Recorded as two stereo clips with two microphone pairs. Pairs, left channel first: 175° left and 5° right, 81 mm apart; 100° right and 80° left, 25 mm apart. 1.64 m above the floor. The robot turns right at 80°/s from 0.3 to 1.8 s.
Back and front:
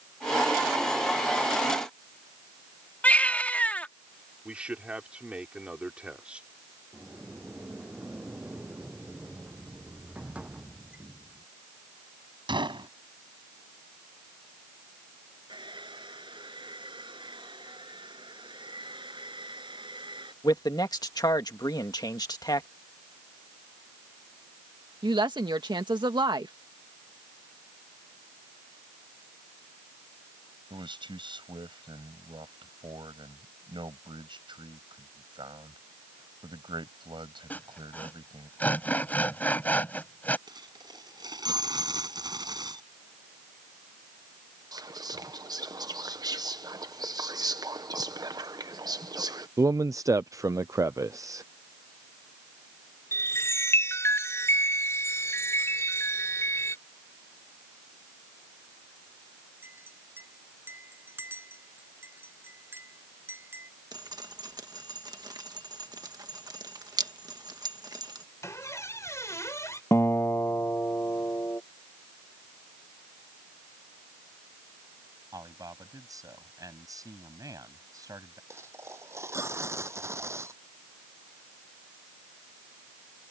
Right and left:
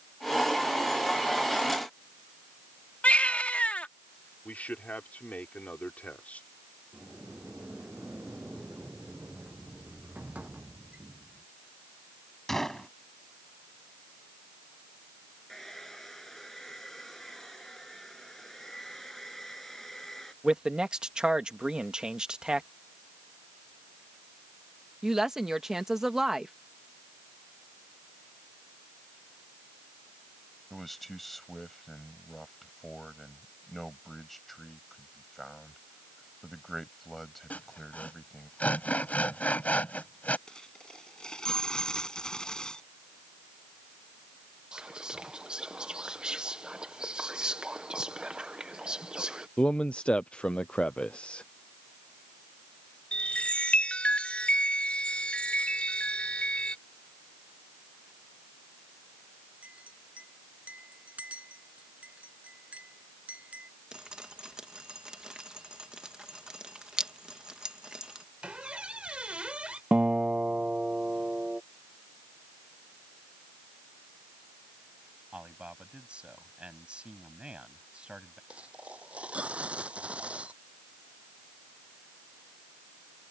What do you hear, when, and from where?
3.0 s a baby crying: 115° right
4.5 s a man speaking: 80° right
6.9 s a sliding door: 65° left
12.5 s a gunshot: 20° right
15.5 s a hair dryer: 20° right
20.4 s a man speaking: 140° left
25.0 s a woman speaking: 10° left
30.7 s a man speaking: 10° right
37.5 s sawing: 115° right
40.5 s a dropped coin: 35° right
44.7 s whispering: 25° left
49.6 s a man speaking: 55° right
53.1 s a chime: 130° right
59.6 s a clink: 55° left
63.9 s dripping: 25° left
68.4 s a squeak: 125° left
69.9 s a guitar: 115° left
75.3 s a man speaking: 35° left
78.5 s a dropped coin: 45° left